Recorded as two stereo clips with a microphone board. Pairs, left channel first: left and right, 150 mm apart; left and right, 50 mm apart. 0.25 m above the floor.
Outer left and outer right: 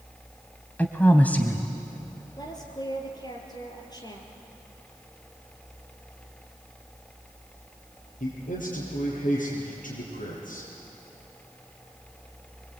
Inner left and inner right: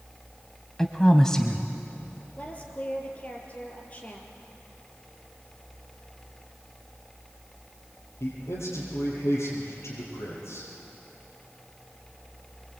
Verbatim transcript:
I promise you. Let us clear the character of Chan. He instantly hastened to the prince.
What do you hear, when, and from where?
0.8 s a woman speaking: 10° left (ahead or behind), 1.4 m
2.4 s a woman speaking: 30° left (ahead or behind), 5 m
8.2 s a man speaking: 65° left (ahead or behind), 6 m